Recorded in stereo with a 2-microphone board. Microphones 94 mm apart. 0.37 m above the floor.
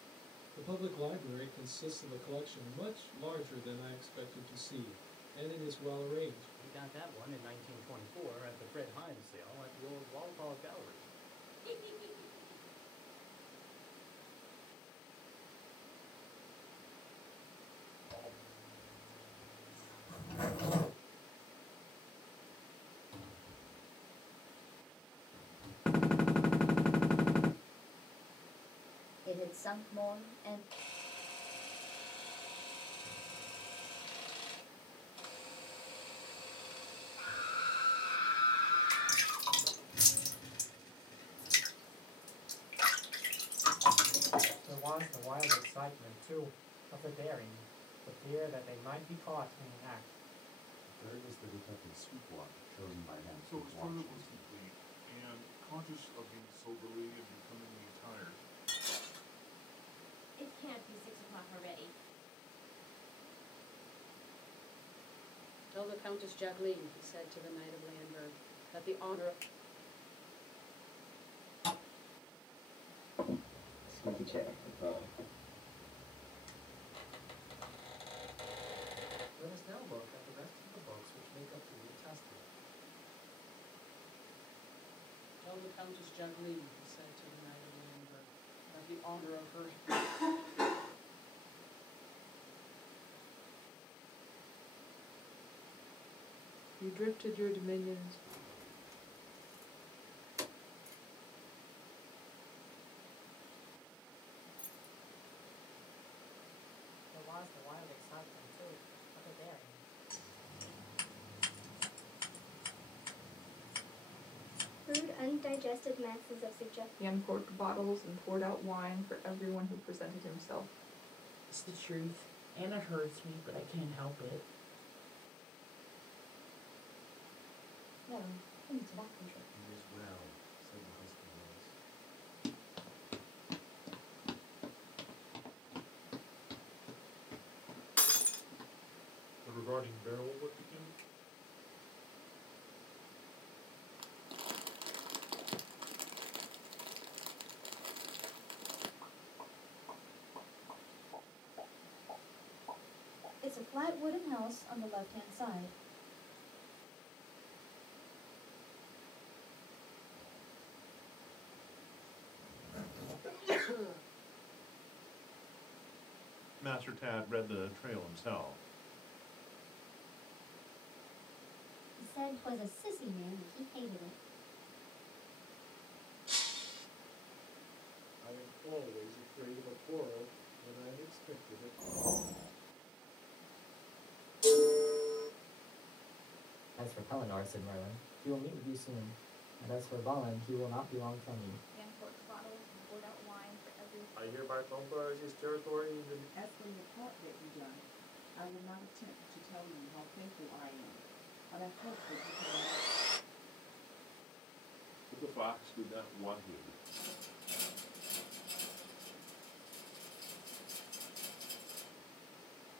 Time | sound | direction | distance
0.6 | a man speaking | 55° right (ahead or behind) | 2 m
6.6 | a man speaking | 10° right (ahead or behind) | 0.9 m
11.6 | a giggle | 30° right (ahead or behind) | 2 m
18.1 | a zipper | 70° left (ahead or behind) | 3 m
23.1 | a cupboard door | 80° right | 1.4 m
25.9 | a gunshot | 5° left (ahead or behind) | 0.6 m
29.2 | a woman speaking | 30° left (ahead or behind) | 1.2 m
30.7 | a camera shutter | 70° left (ahead or behind) | 2.5 m
37.2 | a scream | 55° left (ahead or behind) | 3 m
38.9 | dripping | 45° left (ahead or behind) | 1.5 m
44.7 | a man speaking | 20° right (ahead or behind) | 1.5 m
50.9 | a man speaking | 40° left (ahead or behind) | 1.7 m
53.4 | a man speaking | 40° right (ahead or behind) | 2.0 m
58.7 | dishes clattering | 75° left (ahead or behind) | 1.9 m
60.4 | a woman speaking | 60° left (ahead or behind) | 3.5 m
65.7 | a woman speaking | 10° left (ahead or behind) | 0.9 m
69.4 | a finger snap | 30° left (ahead or behind) | 1.2 m
71.6 | a thud | 80° left | 3 m
73.2 | a squeak | 85° left | 1.8 m
79.4 | a man speaking | 25° right (ahead or behind) | 2 m
85.4 | a woman speaking | 55° left (ahead or behind) | 2.0 m
89.9 | a cough | 5° left (ahead or behind) | 1.5 m
96.8 | a woman speaking | 15° left (ahead or behind) | 0.8 m
98.3 | keys jangling | 35° right (ahead or behind) | 0.8 m
104.6 | keys jangling | 15° left (ahead or behind) | 1.3 m
107.1 | a man speaking | 50° left (ahead or behind) | 1.5 m
110.1 | scissors | 65° left (ahead or behind) | 3.5 m
114.9 | a woman speaking | 15° left (ahead or behind) | 1.1 m
117.0 | a woman speaking | 25° left (ahead or behind) | 1.3 m
121.5 | a woman speaking | 25° right (ahead or behind) | 1.1 m
128.1 | a woman speaking | 50° left (ahead or behind) | 1.7 m
129.5 | a man speaking | 45° left (ahead or behind) | 2.5 m
132.4 | running footsteps | 5° right (ahead or behind) | 0.7 m
138.0 | breaking glass | 15° left (ahead or behind) | 0.6 m
139.4 | a man speaking | 20° right (ahead or behind) | 1.4 m
141.0 | a finger snap | 70° left (ahead or behind) | 2.5 m
144.0 | crumpling | 75° right (ahead or behind) | 0.5 m
149.0 | a pop | 55° left (ahead or behind) | 1.8 m
153.4 | a woman speaking | 35° right (ahead or behind) | 2 m
160.2 | a zipper | 50° left (ahead or behind) | 3 m
163.2 | a sneeze | centre (ahead or behind) | 1.1 m
166.6 | a man speaking | centre (ahead or behind) | 0.9 m
172.0 | a woman speaking | 55° left (ahead or behind) | 3 m
176.3 | breaking glass | 75° right (ahead or behind) | 1.5 m
178.2 | a man speaking | 40° right (ahead or behind) | 1.2 m
181.8 | a whoosh | 20° right (ahead or behind) | 1.4 m
184.4 | a chime | 55° left (ahead or behind) | 1.8 m
186.8 | a man speaking | 45° left (ahead or behind) | 1.8 m
191.7 | a woman speaking | 15° left (ahead or behind) | 1.4 m
194.2 | a man speaking | 35° right (ahead or behind) | 1.2 m
196.3 | a woman speaking | 50° left (ahead or behind) | 2.5 m
201.8 | sawing | 65° left (ahead or behind) | 3 m
205.1 | a man speaking | 50° left (ahead or behind) | 2.5 m
206.8 | a rattle | 50° left (ahead or behind) | 2 m